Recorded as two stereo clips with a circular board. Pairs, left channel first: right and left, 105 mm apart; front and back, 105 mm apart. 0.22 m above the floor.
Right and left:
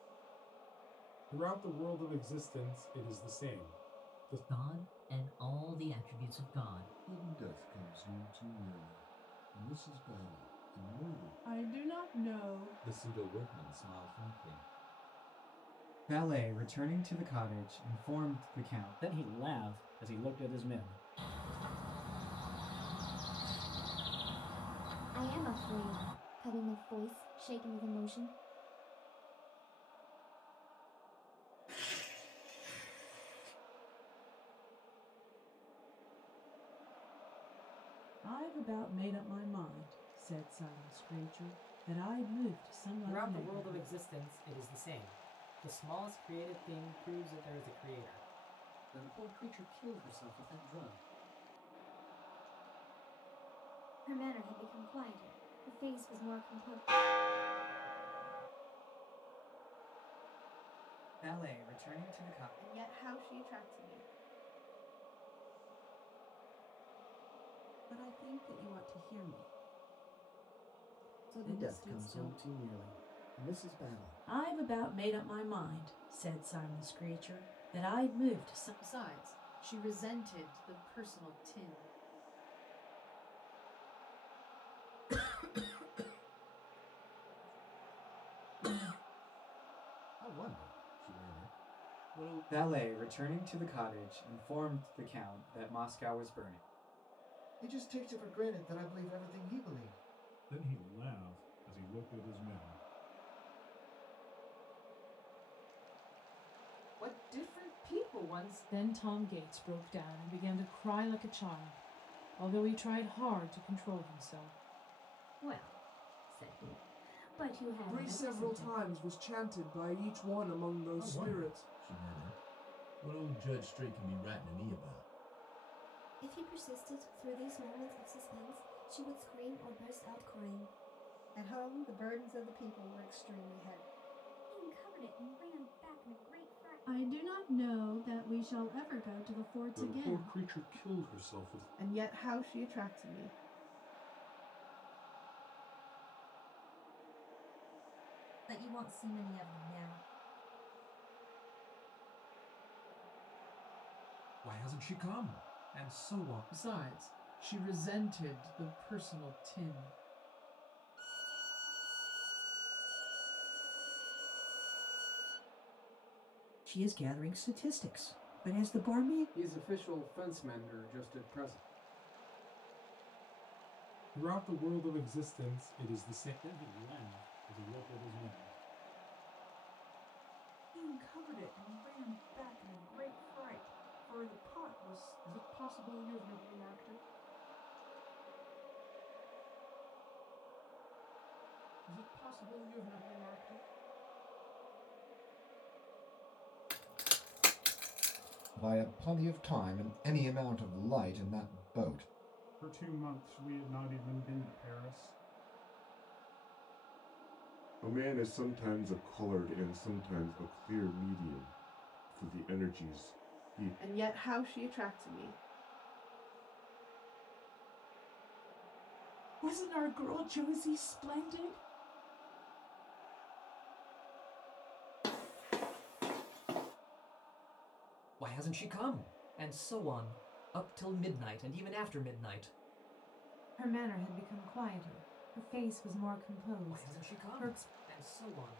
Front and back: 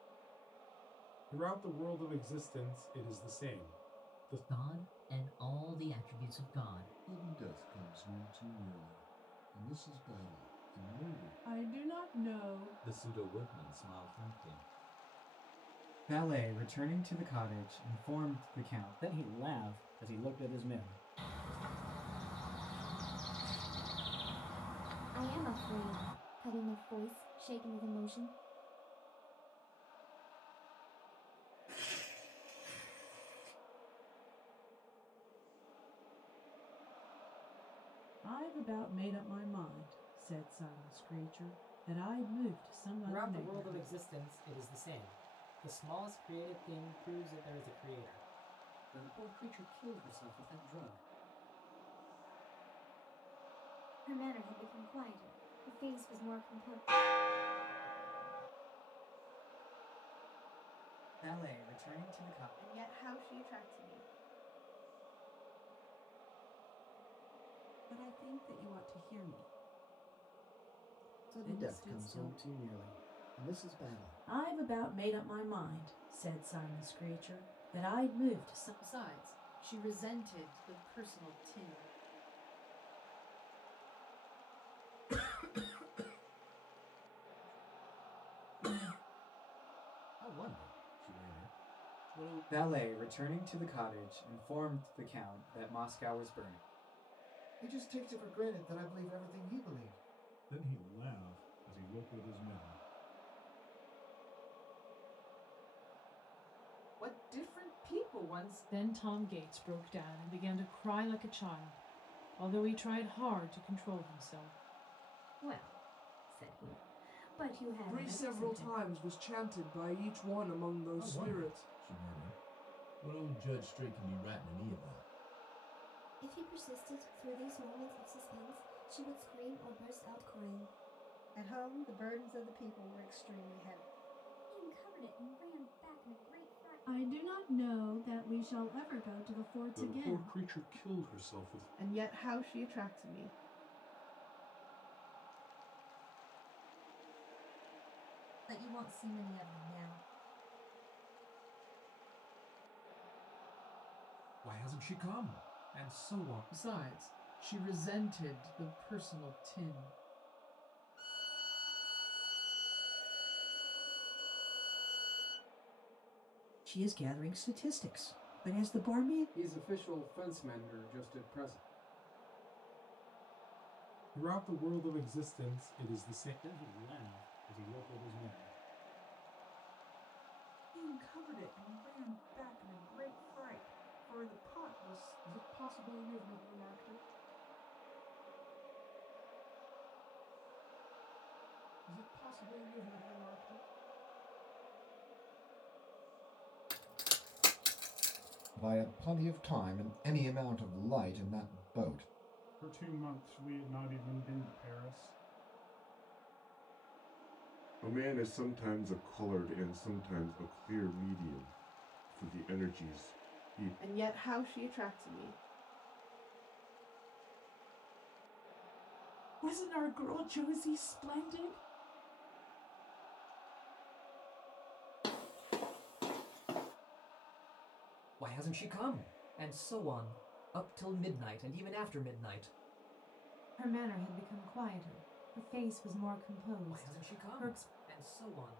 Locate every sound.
1.3 s a man speaking: 75° right, 1.3 m
4.5 s a man speaking: 30° left, 2 m
7.1 s a man speaking: 115° left, 1.1 m
11.4 s a woman speaking: 155° left, 1.2 m
12.8 s a man speaking: 75° left, 1.7 m
16.1 s a man speaking: 70° left, 1.9 m
19.0 s a man speaking: straight behind, 1.0 m
21.2 s a bird: 85° left, 1.0 m
25.1 s a woman speaking: 155° right, 1.0 m
31.7 s laughter: 160° right, 1.6 m
38.2 s a woman speaking: 115° left, 1.1 m
43.1 s a man speaking: 150° right, 1.3 m
48.9 s a man speaking: 40° left, 1.4 m
54.1 s a woman speaking: 40° left, 1.6 m
56.9 s a bell: 55° left, 1.8 m
61.2 s a man speaking: 25° right, 1.6 m
62.6 s a woman speaking: 40° left, 1.2 m
67.9 s a woman speaking: 95° right, 1.6 m
71.3 s a man speaking: 60° right, 1.2 m
74.3 s a woman speaking: 165° right, 1.4 m
78.8 s a woman speaking: 145° right, 1.0 m
85.1 s a cough: 75° left, 2 m
90.2 s a man speaking: 85° right, 1.9 m
92.5 s a man speaking: 10° left, 1.4 m
97.6 s a man speaking: 155° right, 1.4 m
100.5 s a man speaking: 30° left, 2.5 m
107.0 s a woman speaking: 50° right, 1.7 m
108.7 s a woman speaking: 70° right, 1.2 m
115.4 s a woman speaking: 70° right, 1.9 m
117.9 s a woman speaking: 85° left, 2.0 m
121.0 s a man speaking: 25° left, 2.5 m
126.2 s a woman speaking: 135° right, 1.6 m
131.3 s a woman speaking: 65° right, 1.0 m
134.5 s a woman speaking: 15° right, 1.3 m
136.9 s a woman speaking: 60° left, 1.8 m
139.8 s a man speaking: 55° left, 1.0 m
141.8 s a woman speaking: 110° left, 1.3 m
148.5 s a woman speaking: 140° right, 1.5 m
154.4 s a man speaking: 145° right, 1.8 m
156.5 s a woman speaking: 140° left, 1.6 m
161.0 s a violin: 50° right, 1.0 m
166.7 s a man speaking: 100° right, 1.4 m
169.3 s a man speaking: 30° right, 1.1 m
174.2 s a man speaking: 40° left, 2 m
176.4 s a man speaking: 90° left, 1.6 m
180.7 s a woman speaking: 25° left, 2 m
185.2 s a woman speaking: straight behind, 1.3 m
191.9 s a woman speaking: 35° left, 2 m
196.7 s a crack: 20° left, 1.0 m
198.6 s a man speaking: 145° left, 1.0 m
202.6 s a man speaking: 70° right, 1.9 m
207.8 s a man speaking: 60° left, 1.2 m
213.8 s a woman speaking: 15° left, 1.0 m
219.4 s a woman speaking: 50° left, 1.4 m
225.0 s footsteps: 40° right, 0.7 m; by 226.8 s 45° left, 1.1 m
228.2 s a man speaking: 170° right, 1.4 m
233.6 s a woman speaking: 150° left, 1.0 m
236.7 s a man speaking: 55° right, 1.4 m